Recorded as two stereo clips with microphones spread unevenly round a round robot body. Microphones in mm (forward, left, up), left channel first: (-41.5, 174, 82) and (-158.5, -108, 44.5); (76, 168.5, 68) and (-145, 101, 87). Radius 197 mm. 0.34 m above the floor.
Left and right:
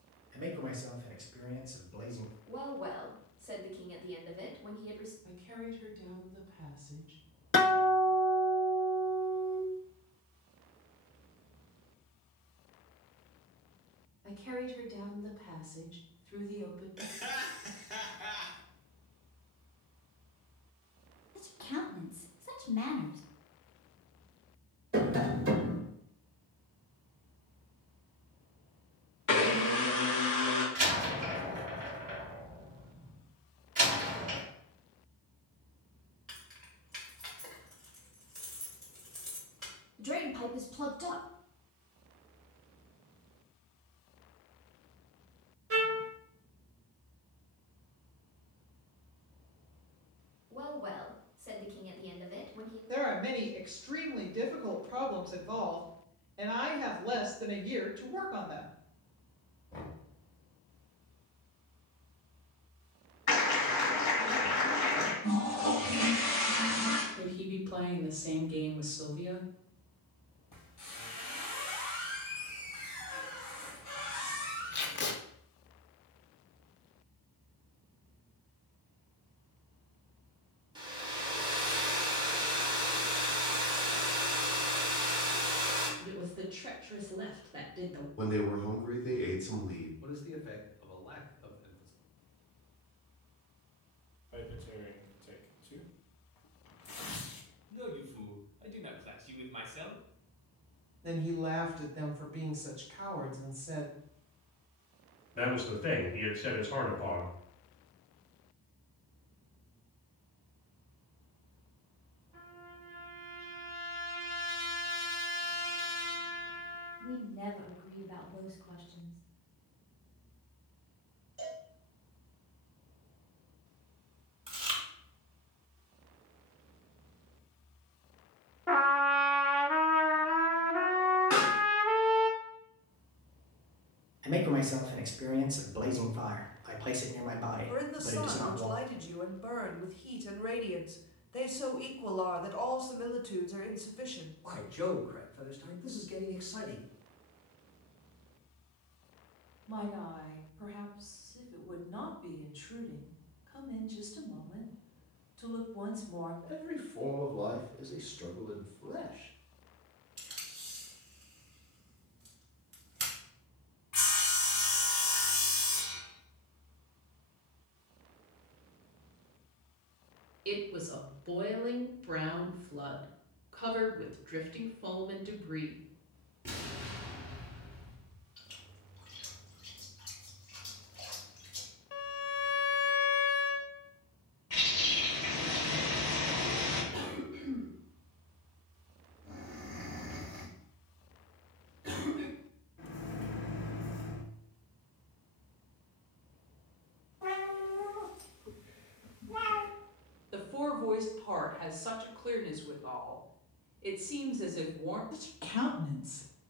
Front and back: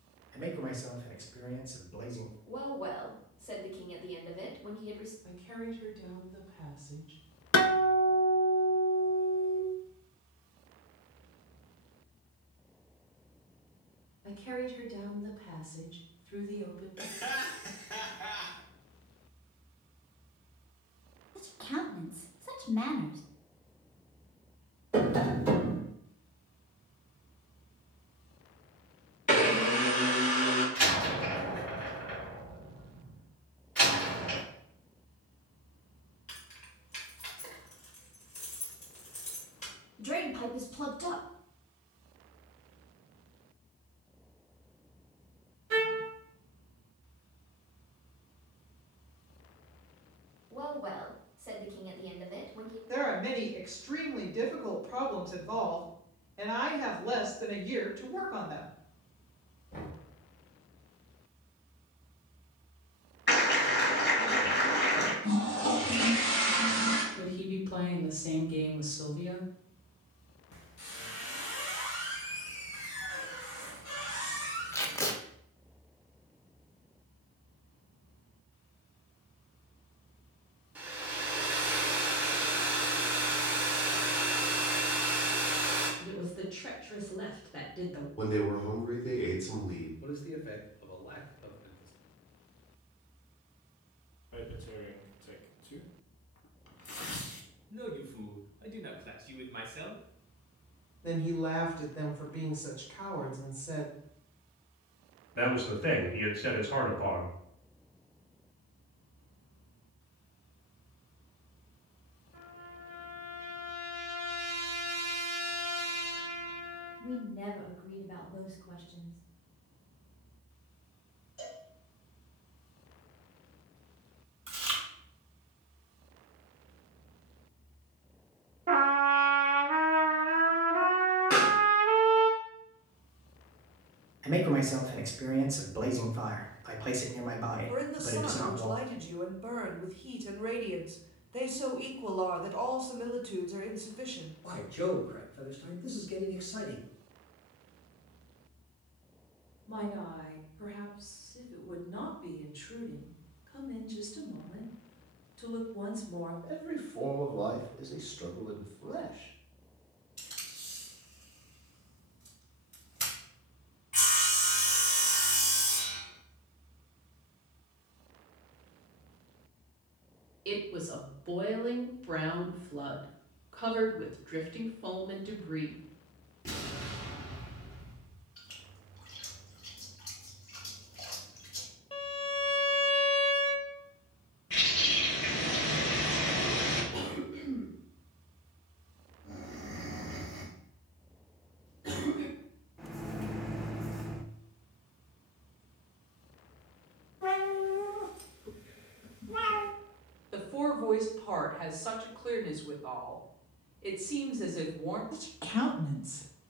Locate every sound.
0.3 s a man speaking: 85° right, 1.2 m; by 2.4 s 10° left, 1.3 m
2.5 s a woman speaking: 35° right, 1.6 m
5.2 s a woman speaking: 70° right, 1.1 m
7.5 s a guitar: 10° left, 0.9 m
14.2 s a woman speaking: 25° right, 1.8 m
17.0 s laughter: 45° right, 0.9 m
21.4 s a woman speaking: 75° left, 1.0 m
24.9 s tapping: 80° right, 1.1 m
29.3 s a blender: 30° left, 1.4 m
30.8 s a door slam: 65° right, 1.0 m
36.3 s keys jangling: 25° right, 1.0 m
40.0 s a woman speaking: 25° right, 2 m
45.7 s a trumpet: 155° right, 0.7 m
50.5 s a woman speaking: 90° right, 1.6 m
52.9 s a woman speaking: 95° right, 1.2 m
59.7 s knocking: 20° right, 1.1 m
63.3 s a clap: 45° left, 1.7 m
65.2 s a toilet flushing: 20° right, 2.0 m
67.1 s a woman speaking: 25° right, 1.8 m
70.5 s a squeak: 35° left, 1.6 m
74.7 s tape being pulled: 75° left, 0.6 m
80.8 s a hair dryer: 80° right, 0.6 m
86.0 s a woman speaking: 60° right, 0.9 m
88.2 s a man speaking: 40° left, 1.7 m
90.0 s a man speaking: 55° left, 1.2 m
94.3 s tearing paper: 40° left, 0.9 m
97.7 s a man speaking: 150° right, 1.0 m
101.0 s a woman speaking: 60° right, 1.2 m
105.3 s a man speaking: 5° left, 2 m
112.3 s a trumpet: 45° right, 1.2 m
117.0 s a woman speaking: 25° left, 1.2 m
121.4 s a cowbell: 25° right, 1.2 m
124.5 s chewing: 130° right, 0.9 m
128.7 s a trumpet: 170° left, 0.6 m
131.3 s a pop: 40° left, 1.8 m
134.2 s a man speaking: 95° right, 0.8 m
137.7 s a woman speaking: 140° left, 0.9 m
144.4 s a man speaking: 30° left, 2 m
149.7 s a woman speaking: 35° left, 1.4 m
156.4 s a man speaking: 5° left, 1.3 m
160.2 s tape being pulled: 50° right, 1.1 m
163.9 s sawing: 55° left, 1.7 m
170.4 s a woman speaking: 135° right, 1.4 m
176.4 s an explosion: 45° right, 1.2 m
178.4 s a splash: 15° left, 2.5 m
181.9 s a violin: 80° left, 0.7 m
184.5 s a bird: 30° left, 1.8 m
186.9 s a cough: 40° right, 1.5 m
192.8 s a microwave: 100° left, 0.7 m
197.2 s a cat meowing: 30° left, 1.8 m
200.3 s a woman speaking: 70° right, 1.3 m
205.1 s a woman speaking: 55° left, 0.9 m